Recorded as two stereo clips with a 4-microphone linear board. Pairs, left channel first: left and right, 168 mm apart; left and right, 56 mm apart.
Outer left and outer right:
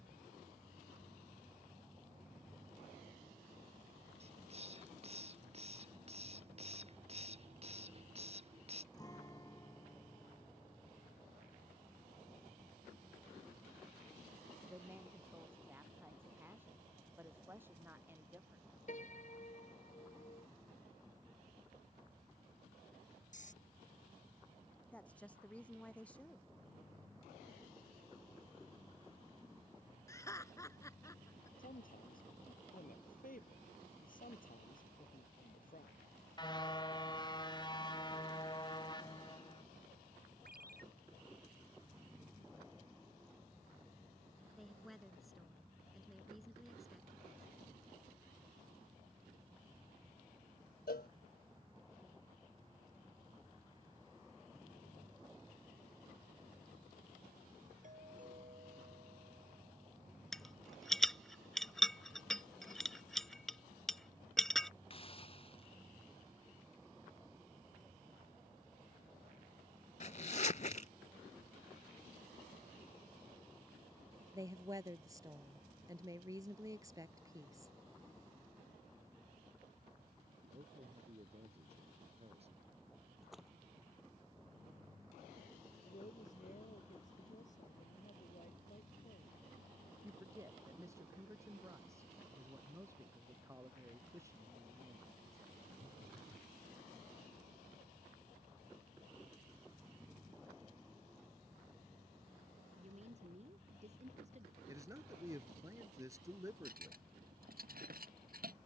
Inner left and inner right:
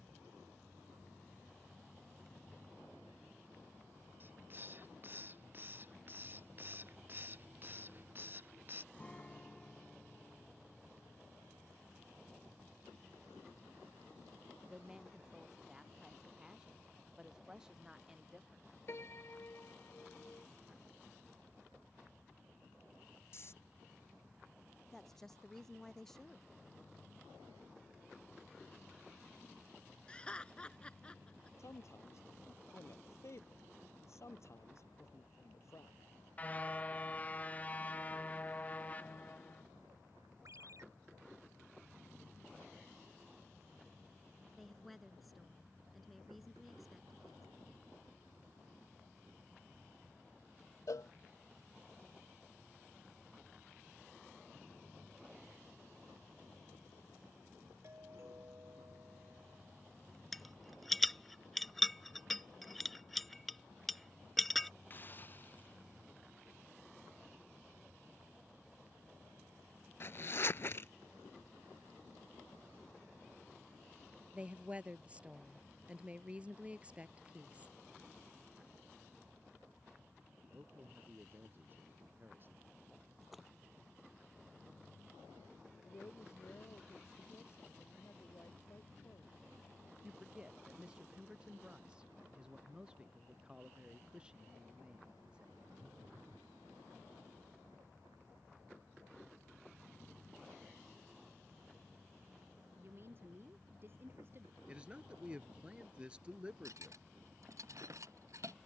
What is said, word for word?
The man controls his appetite for passion, but his flesh is not any different. That's just the reason why they should. Sometimes I'm unstable. Sometimes I can become the front. They have weathered the storm and may reasonably expect a fate. They have weathered the storm and may reasonably expect peace. I hope he'll have the advantage in the comparison. The road was narrow against the hillside, and I had to ride quite close. You forget that Mister Pemberton Bryce is what most people would call a very pushy human being. You mean to me? Disinterested? It is not that we have planned this deliberately.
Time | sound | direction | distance
4.2 | a hiss | 40° right (ahead or behind) | ?
8.9 | a guitar | 20° left (ahead or behind) | ?
14.6 | a woman speaking | 15° right (ahead or behind) | ?
18.9 | a piano | 50° left (ahead or behind) | ?
23.3 | snoring | 50° left (ahead or behind) | ?
24.9 | a woman speaking | 10° left (ahead or behind) | ?
30.1 | laughter | 20° left (ahead or behind) | ?
31.6 | a man speaking | 60° left (ahead or behind) | ?
36.4 | a car horn | 25° left (ahead or behind) | ?
40.5 | a ringtone | 65° right (ahead or behind) | ?
44.5 | a woman speaking | centre (ahead or behind) | ?
50.9 | a cowbell | 75° left (ahead or behind) | ?
57.8 | a doorbell | 50° right (ahead or behind) | ?
60.3 | a rattle | centre (ahead or behind) | ?
64.9 | a hiss | 35° left (ahead or behind) | ?
70.0 | a zipper | 50° left (ahead or behind) | ?
74.3 | a woman speaking | 20° right (ahead or behind) | ?
80.4 | a man speaking | 40° right (ahead or behind) | ?
83.2 | a splash | centre (ahead or behind) | ?
85.8 | a woman speaking | 50° left (ahead or behind) | ?
90.0 | a man speaking | 15° right (ahead or behind) | ?
95.8 | a phone buzzing | 55° right (ahead or behind) | ?
102.8 | a woman speaking | 45° right (ahead or behind) | ?
104.7 | a man speaking | 20° right (ahead or behind) | ?
106.7 | cutlery clinking | 65° right (ahead or behind) | ?